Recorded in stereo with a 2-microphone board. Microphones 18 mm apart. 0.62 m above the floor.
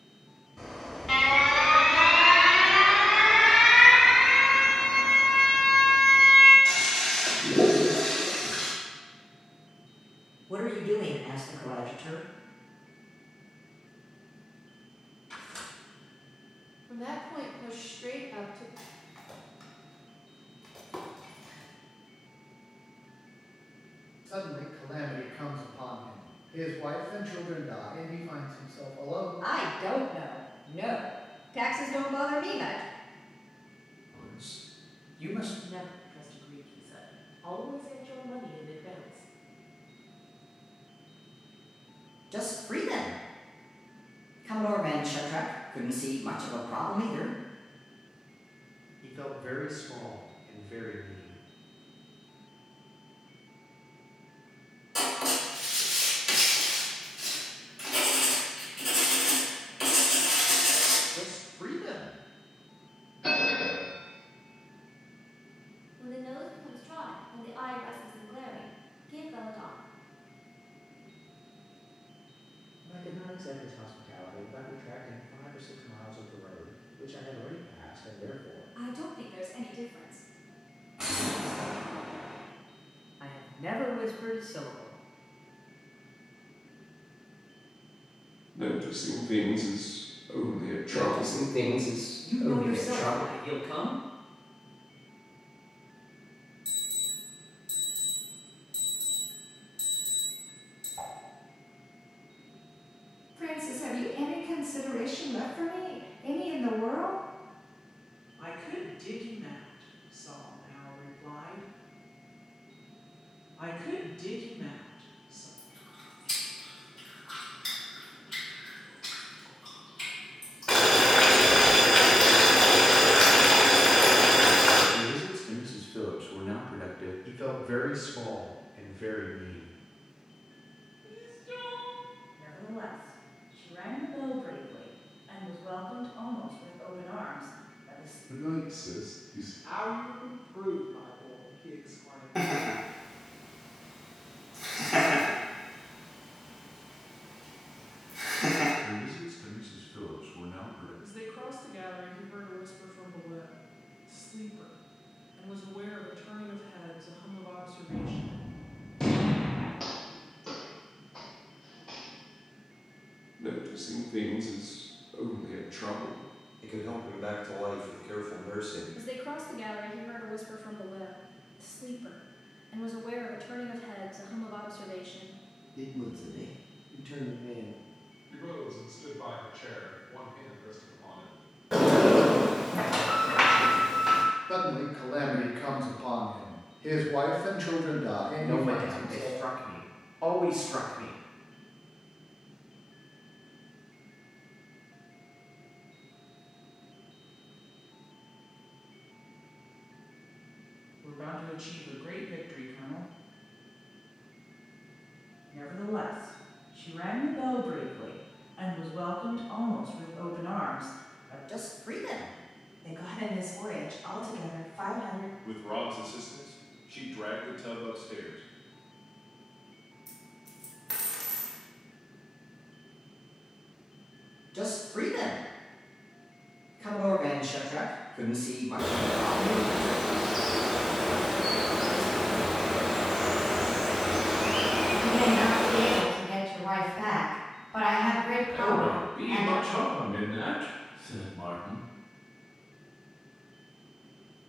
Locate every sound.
0.6 s an alarm: 5° left (ahead or behind), 0.7 m
6.7 s a toilet flushing: 45° left (ahead or behind), 0.6 m
10.5 s a woman speaking: 30° left (ahead or behind), 1.1 m
15.3 s tearing paper: 60° left (ahead or behind), 1.0 m
16.9 s a woman speaking: 30° left (ahead or behind), 0.9 m
18.8 s a rattle: 20° left (ahead or behind), 0.8 m
24.2 s a man speaking: 30° left (ahead or behind), 1.5 m
29.4 s a woman speaking: 40° left (ahead or behind), 0.7 m
34.1 s a man speaking: 5° right (ahead or behind), 1.4 m
35.6 s a woman speaking: 35° left (ahead or behind), 1.2 m
42.3 s a man speaking: 15° right (ahead or behind), 0.6 m
49.0 s a man speaking: 20° right (ahead or behind), 0.6 m
55.0 s writing: 10° right (ahead or behind), 1.2 m
61.1 s a man speaking: 25° left (ahead or behind), 0.9 m
63.2 s a bell: 35° left (ahead or behind), 1.0 m
66.0 s a woman speaking: 15° right (ahead or behind), 0.7 m
72.8 s a man speaking: 45° left (ahead or behind), 1.4 m
78.8 s a woman speaking: 5° left (ahead or behind), 0.9 m
81.0 s an explosion: 30° right (ahead or behind), 1.0 m
83.2 s a man speaking: 30° left (ahead or behind), 0.5 m
88.5 s a man speaking: 45° left (ahead or behind), 0.9 m
90.9 s a man speaking: 35° left (ahead or behind), 1.2 m
92.2 s a man speaking: 5° right (ahead or behind), 1.2 m
96.7 s an alarm: 45° left (ahead or behind), 1.6 m
101.0 s dishes clattering: 45° left (ahead or behind), 1.7 m
103.4 s a woman speaking: 5° left (ahead or behind), 1.0 m
108.4 s a woman speaking: 30° left (ahead or behind), 1.3 m
113.6 s a woman speaking: 40° left (ahead or behind), 0.8 m
115.6 s chewing: 25° left (ahead or behind), 1.6 m
120.7 s boiling: 40° left (ahead or behind), 0.6 m
124.9 s a man speaking: 10° left (ahead or behind), 0.6 m
127.2 s a man speaking: 20° right (ahead or behind), 0.8 m
131.0 s crying: 20° left (ahead or behind), 0.5 m
132.4 s a woman speaking: 35° left (ahead or behind), 1.6 m
138.3 s a man speaking: 35° left (ahead or behind), 1.7 m
139.6 s a woman speaking: 15° right (ahead or behind), 1.1 m
142.3 s laughter: 5° right (ahead or behind), 0.8 m
148.8 s a man speaking: 45° left (ahead or behind), 1.9 m
151.0 s a woman speaking: 15° right (ahead or behind), 0.6 m
157.9 s a gunshot: 35° left (ahead or behind), 0.5 m
159.8 s footsteps: 10° left (ahead or behind), 0.6 m; by 162.1 s 50° left (ahead or behind), 1.8 m
163.4 s a man speaking: 15° right (ahead or behind), 0.6 m
166.6 s a man speaking: 5° left (ahead or behind), 1.2 m
168.9 s a woman speaking: 25° left (ahead or behind), 0.6 m
175.8 s a man speaking: 40° right (ahead or behind), 0.8 m
178.3 s a man speaking: 55° left (ahead or behind), 1.7 m
181.7 s a sliding door: 5° right (ahead or behind), 1.1 m
184.5 s a man speaking: 5° left (ahead or behind), 0.6 m
188.4 s a man speaking: 45° right (ahead or behind), 0.7 m
201.0 s a woman speaking: 20° right (ahead or behind), 0.8 m
205.5 s a woman speaking: 35° left (ahead or behind), 2.0 m
211.5 s a man speaking: 5° left (ahead or behind), 0.6 m
212.8 s a woman speaking: 40° left (ahead or behind), 1.9 m
215.4 s a man speaking: 5° left (ahead or behind), 1.0 m
220.1 s a dropped coin: 5° left (ahead or behind), 0.7 m
224.5 s a man speaking: 30° left (ahead or behind), 1.3 m
228.8 s a bird: 10° right (ahead or behind), 0.5 m
235.0 s a woman speaking: 45° left (ahead or behind), 1.8 m
238.5 s a man speaking: 30° left (ahead or behind), 0.9 m